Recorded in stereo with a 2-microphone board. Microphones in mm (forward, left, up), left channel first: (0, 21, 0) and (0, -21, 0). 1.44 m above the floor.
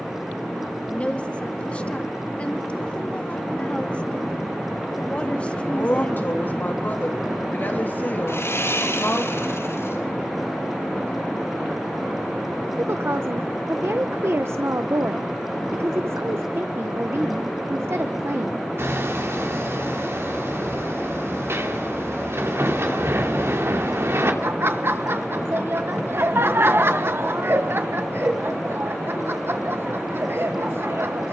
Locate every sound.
0.9 s a woman speaking: 25° left (ahead or behind), 2.5 m
5.7 s a woman speaking: 50° left (ahead or behind), 3 m
8.3 s sawing: 80° left, 6.5 m
12.8 s a woman speaking: 75° right (ahead or behind), 0.8 m
18.8 s hammering: 75° right (ahead or behind), 2.5 m
24.4 s laughter: 65° right (ahead or behind), 1.3 m